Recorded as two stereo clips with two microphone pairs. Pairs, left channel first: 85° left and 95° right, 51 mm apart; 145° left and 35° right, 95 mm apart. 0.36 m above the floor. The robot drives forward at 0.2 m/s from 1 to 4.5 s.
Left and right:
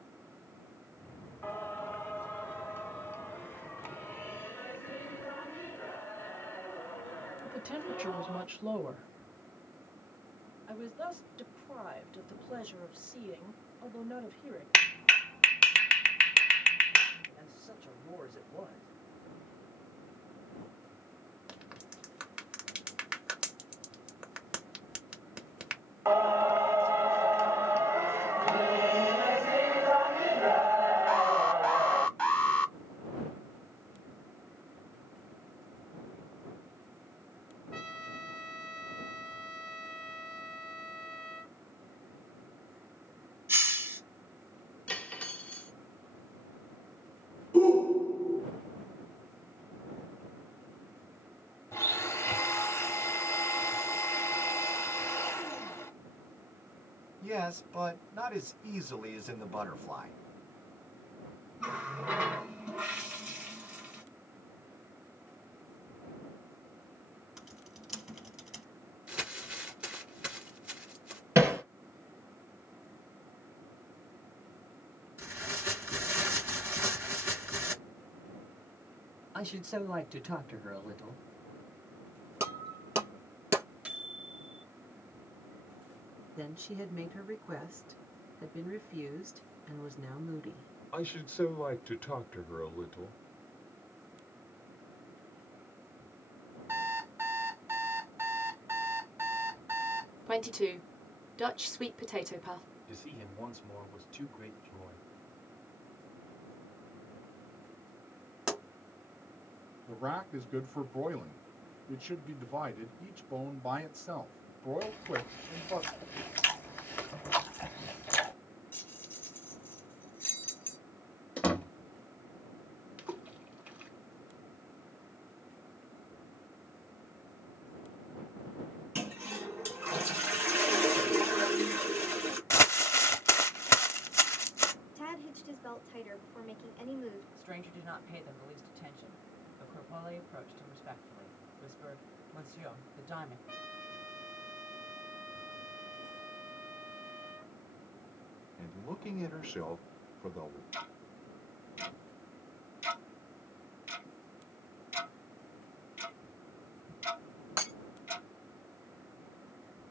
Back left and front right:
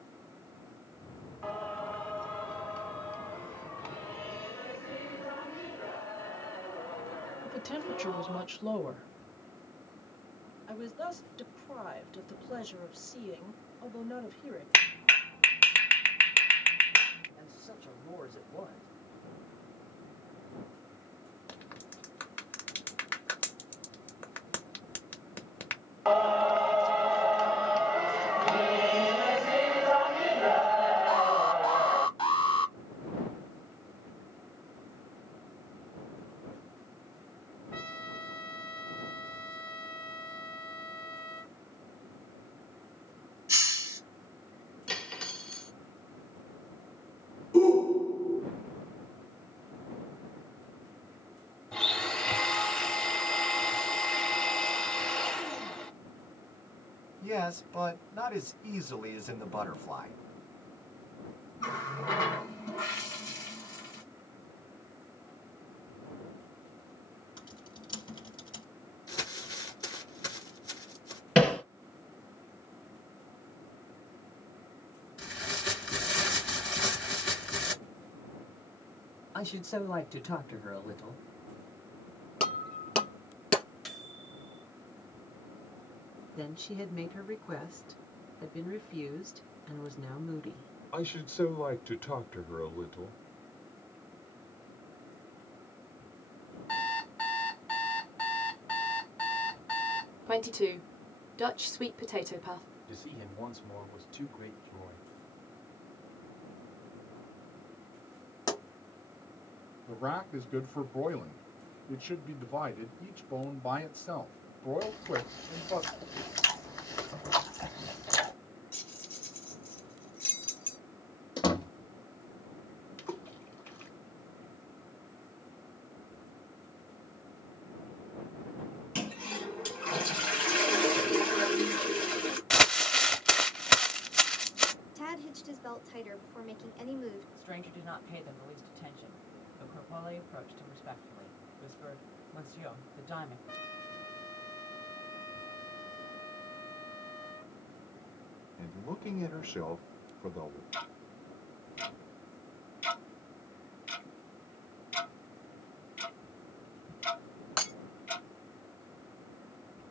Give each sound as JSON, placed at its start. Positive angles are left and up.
{"t": 1.4, "sound": "singing", "azimuth_deg": 65, "distance_m": 1.6}
{"t": 7.5, "sound": "a woman speaking", "azimuth_deg": -125, "distance_m": 1.1}
{"t": 10.7, "sound": "a woman speaking", "azimuth_deg": -130, "distance_m": 1.1}
{"t": 14.7, "sound": "a clap", "azimuth_deg": 125, "distance_m": 0.8}
{"t": 17.4, "sound": "a man speaking", "azimuth_deg": -150, "distance_m": 2.5}
{"t": 21.5, "sound": "a crack", "azimuth_deg": -155, "distance_m": 1.0}
{"t": 26.1, "sound": "singing", "azimuth_deg": -120, "distance_m": 0.7}
{"t": 31.1, "sound": "an alarm", "azimuth_deg": 150, "distance_m": 1.3}
{"t": 37.7, "sound": "a trumpet", "azimuth_deg": 145, "distance_m": 1.3}
{"t": 43.5, "sound": "a hiss", "azimuth_deg": -85, "distance_m": 0.7}
{"t": 44.9, "sound": "cutlery clinking", "azimuth_deg": 80, "distance_m": 0.7}
{"t": 47.5, "sound": "a shout", "azimuth_deg": 105, "distance_m": 1.0}
{"t": 51.7, "sound": "a blender", "azimuth_deg": 65, "distance_m": 0.6}
{"t": 57.2, "sound": "a man speaking", "azimuth_deg": -150, "distance_m": 2.0}
{"t": 61.6, "sound": "a running tap", "azimuth_deg": -160, "distance_m": 2.5}
{"t": 67.4, "sound": "typing on a keyboard", "azimuth_deg": -175, "distance_m": 1.9}
{"t": 69.1, "sound": "crumpling", "azimuth_deg": -165, "distance_m": 1.9}
{"t": 71.3, "sound": "hammering", "azimuth_deg": -130, "distance_m": 2.0}
{"t": 75.2, "sound": "tearing paper", "azimuth_deg": -135, "distance_m": 3.0}
{"t": 79.3, "sound": "a man speaking", "azimuth_deg": -160, "distance_m": 2.5}
{"t": 82.4, "sound": "breaking glass", "azimuth_deg": -135, "distance_m": 2.0}
{"t": 83.8, "sound": "a microwave", "azimuth_deg": -125, "distance_m": 0.9}
{"t": 86.4, "sound": "a woman speaking", "azimuth_deg": -140, "distance_m": 3.0}
{"t": 90.9, "sound": "a man speaking", "azimuth_deg": 100, "distance_m": 1.0}
{"t": 96.7, "sound": "an alarm clock", "azimuth_deg": -135, "distance_m": 1.2}
{"t": 100.3, "sound": "a woman speaking", "azimuth_deg": -50, "distance_m": 1.0}
{"t": 102.9, "sound": "a man speaking", "azimuth_deg": 160, "distance_m": 1.5}
{"t": 108.5, "sound": "a pop", "azimuth_deg": -170, "distance_m": 1.9}
{"t": 109.9, "sound": "a man speaking", "azimuth_deg": -145, "distance_m": 2.0}
{"t": 114.8, "sound": "chewing", "azimuth_deg": 105, "distance_m": 1.8}
{"t": 118.7, "sound": "keys jangling", "azimuth_deg": 90, "distance_m": 0.9}
{"t": 121.4, "sound": "a door slam", "azimuth_deg": 140, "distance_m": 0.9}
{"t": 123.0, "sound": "a splash", "azimuth_deg": -150, "distance_m": 0.8}
{"t": 128.9, "sound": "a toilet flushing", "azimuth_deg": -135, "distance_m": 2.5}
{"t": 132.5, "sound": "crumpling", "azimuth_deg": 60, "distance_m": 0.5}
{"t": 134.9, "sound": "a woman speaking", "azimuth_deg": 55, "distance_m": 1.0}
{"t": 137.3, "sound": "a woman speaking", "azimuth_deg": -150, "distance_m": 2.5}
{"t": 143.5, "sound": "a trumpet", "azimuth_deg": -160, "distance_m": 2.0}
{"t": 148.6, "sound": "a man speaking", "azimuth_deg": 135, "distance_m": 0.9}
{"t": 150.7, "sound": "ticking", "azimuth_deg": -140, "distance_m": 1.8}
{"t": 157.6, "sound": "breaking glass", "azimuth_deg": -130, "distance_m": 2.0}